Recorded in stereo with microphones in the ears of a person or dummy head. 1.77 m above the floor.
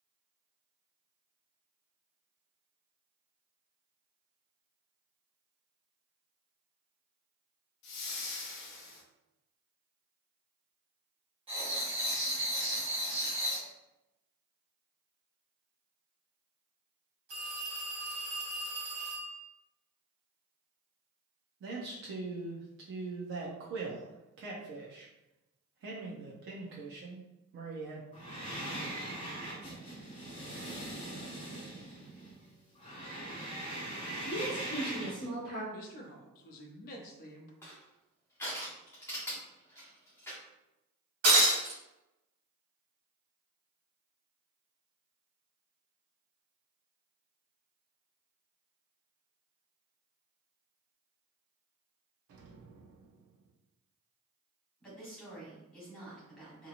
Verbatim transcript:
That's to to that quill, catfish. Hand me the pincushion, Marianne. Next came to be a small park. Mister Holmes was immensely impressed. But this story is not about that.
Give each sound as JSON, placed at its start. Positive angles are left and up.
{"t": 7.8, "sound": "a whoosh", "side_deg": 60, "distance_m": 0.8}
{"t": 11.5, "sound": "writing", "side_deg": -30, "distance_m": 0.9}
{"t": 17.3, "sound": "a phone ringing", "side_deg": -65, "distance_m": 1.6}
{"t": 21.6, "sound": "a man speaking", "side_deg": -60, "distance_m": 0.6}
{"t": 28.1, "sound": "breathing", "side_deg": 35, "distance_m": 0.8}
{"t": 34.2, "sound": "a woman speaking", "side_deg": 40, "distance_m": 0.9}
{"t": 35.7, "sound": "a woman speaking", "side_deg": 50, "distance_m": 0.6}
{"t": 37.6, "sound": "crushing", "side_deg": 15, "distance_m": 0.8}
{"t": 41.2, "sound": "breaking glass", "side_deg": -55, "distance_m": 1.9}
{"t": 52.3, "sound": "an explosion", "side_deg": -65, "distance_m": 0.7}
{"t": 54.8, "sound": "a woman speaking", "side_deg": 10, "distance_m": 1.6}